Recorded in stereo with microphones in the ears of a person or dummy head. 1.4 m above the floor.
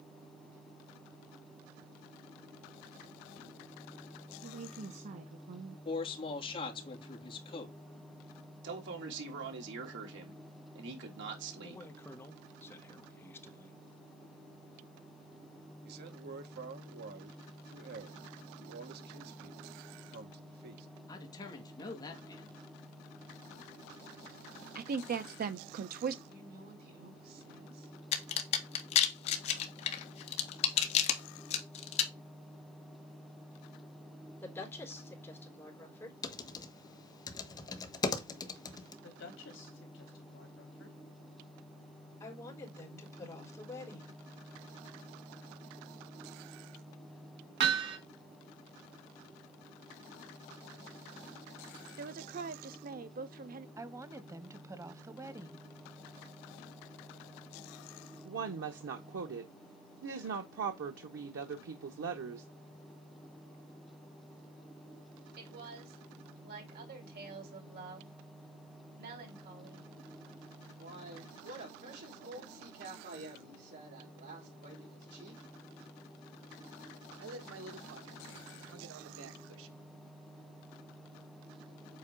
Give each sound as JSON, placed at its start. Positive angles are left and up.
{"t": 4.4, "sound": "a woman speaking", "side_deg": -55, "distance_m": 1.3}
{"t": 5.8, "sound": "a man speaking", "side_deg": 35, "distance_m": 3.0}
{"t": 8.6, "sound": "a man speaking", "side_deg": -70, "distance_m": 3.0}
{"t": 11.6, "sound": "a man speaking", "side_deg": 15, "distance_m": 1.5}
{"t": 15.8, "sound": "a man speaking", "side_deg": -60, "distance_m": 1.6}
{"t": 21.1, "sound": "a man speaking", "side_deg": 30, "distance_m": 1.6}
{"t": 24.8, "sound": "a woman speaking", "side_deg": -55, "distance_m": 0.5}
{"t": 26.3, "sound": "a woman speaking", "side_deg": -60, "distance_m": 5.5}
{"t": 28.1, "sound": "a crack", "side_deg": 45, "distance_m": 1.9}
{"t": 34.4, "sound": "a woman speaking", "side_deg": 15, "distance_m": 3.5}
{"t": 36.2, "sound": "typing on a keyboard", "side_deg": 30, "distance_m": 1.4}
{"t": 39.0, "sound": "a woman speaking", "side_deg": 80, "distance_m": 3.5}
{"t": 42.2, "sound": "a woman speaking", "side_deg": 20, "distance_m": 4.0}
{"t": 47.6, "sound": "hammering", "side_deg": -65, "distance_m": 3.0}
{"t": 52.0, "sound": "a woman speaking", "side_deg": -45, "distance_m": 0.6}
{"t": 53.8, "sound": "a woman speaking", "side_deg": -20, "distance_m": 0.6}
{"t": 58.2, "sound": "a woman speaking", "side_deg": -70, "distance_m": 0.9}
{"t": 65.4, "sound": "a woman speaking", "side_deg": -55, "distance_m": 5.0}
{"t": 70.8, "sound": "a man speaking", "side_deg": -65, "distance_m": 4.5}
{"t": 77.2, "sound": "a man speaking", "side_deg": -85, "distance_m": 1.4}